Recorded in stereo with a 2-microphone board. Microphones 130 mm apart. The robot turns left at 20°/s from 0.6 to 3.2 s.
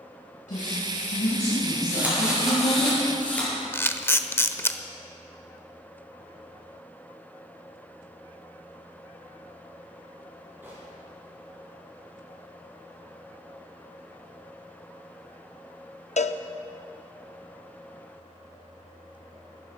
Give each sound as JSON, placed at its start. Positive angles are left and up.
{"t": 0.5, "sound": "a woman speaking", "azimuth_deg": 100, "distance_m": 4.5}
{"t": 1.9, "sound": "a drill", "side_deg": -15, "distance_m": 6.5}
{"t": 3.7, "sound": "a camera shutter", "side_deg": 20, "distance_m": 0.7}
{"t": 10.6, "sound": "a gunshot", "side_deg": -15, "distance_m": 6.0}
{"t": 16.2, "sound": "a cowbell", "side_deg": 60, "distance_m": 0.6}